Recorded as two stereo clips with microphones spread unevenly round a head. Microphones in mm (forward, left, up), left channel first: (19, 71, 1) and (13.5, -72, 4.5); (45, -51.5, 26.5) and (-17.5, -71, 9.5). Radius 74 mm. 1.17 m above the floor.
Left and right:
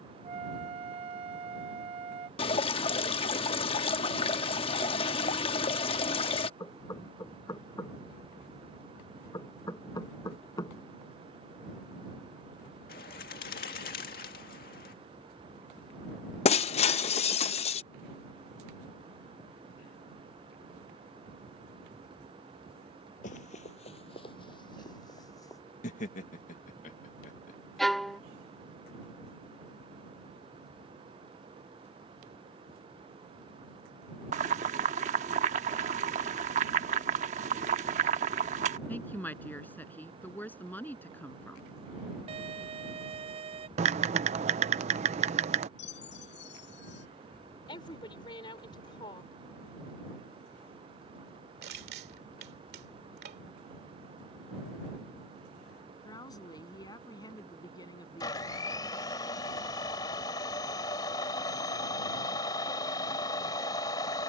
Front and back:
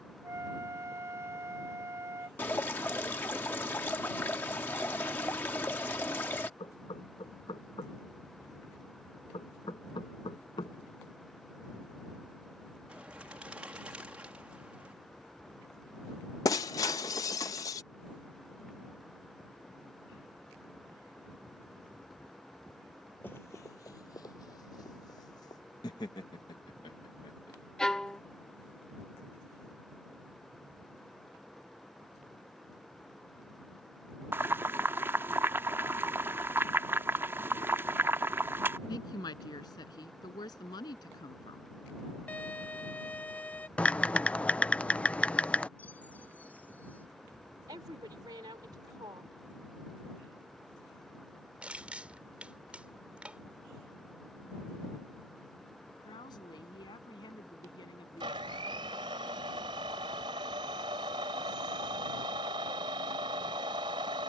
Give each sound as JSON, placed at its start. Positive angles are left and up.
{"t": 0.2, "sound": "a flute", "azimuth_deg": -140}
{"t": 2.4, "sound": "dripping", "azimuth_deg": 55}
{"t": 6.6, "sound": "knocking", "azimuth_deg": 20}
{"t": 12.9, "sound": "a bird", "azimuth_deg": 115}
{"t": 16.4, "sound": "breaking glass", "azimuth_deg": 45}
{"t": 23.2, "sound": "running footsteps", "azimuth_deg": 75}
{"t": 25.8, "sound": "laughter", "azimuth_deg": 60}
{"t": 27.8, "sound": "a violin", "azimuth_deg": 0}
{"t": 34.3, "sound": "boiling", "azimuth_deg": -105}
{"t": 38.9, "sound": "a woman speaking", "azimuth_deg": 10}
{"t": 42.3, "sound": "a violin", "azimuth_deg": -45}
{"t": 43.8, "sound": "typing on a keyboard", "azimuth_deg": -60}
{"t": 45.8, "sound": "a chime", "azimuth_deg": 95}
{"t": 47.7, "sound": "a woman speaking", "azimuth_deg": 150}
{"t": 51.6, "sound": "crushing", "azimuth_deg": -90}
{"t": 56.0, "sound": "a woman speaking", "azimuth_deg": 25}
{"t": 58.2, "sound": "a blender", "azimuth_deg": 155}